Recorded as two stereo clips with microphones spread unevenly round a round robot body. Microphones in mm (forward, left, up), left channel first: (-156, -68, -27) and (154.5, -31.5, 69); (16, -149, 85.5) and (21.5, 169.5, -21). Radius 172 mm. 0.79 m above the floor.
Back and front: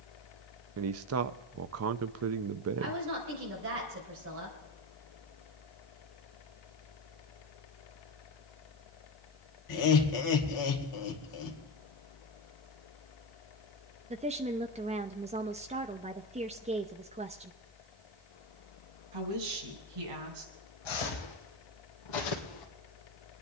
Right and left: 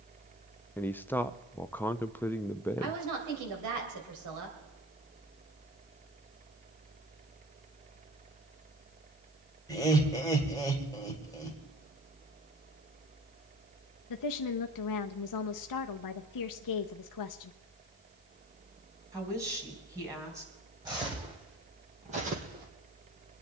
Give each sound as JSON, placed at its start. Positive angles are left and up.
{"t": 0.8, "sound": "a man speaking", "azimuth_deg": 25, "distance_m": 0.5}
{"t": 2.8, "sound": "a woman speaking", "azimuth_deg": 65, "distance_m": 3.0}
{"t": 9.7, "sound": "laughter", "azimuth_deg": -175, "distance_m": 2.5}
{"t": 14.1, "sound": "a woman speaking", "azimuth_deg": -75, "distance_m": 0.7}
{"t": 19.1, "sound": "a woman speaking", "azimuth_deg": 10, "distance_m": 4.0}
{"t": 20.9, "sound": "footsteps", "azimuth_deg": 170, "distance_m": 3.0}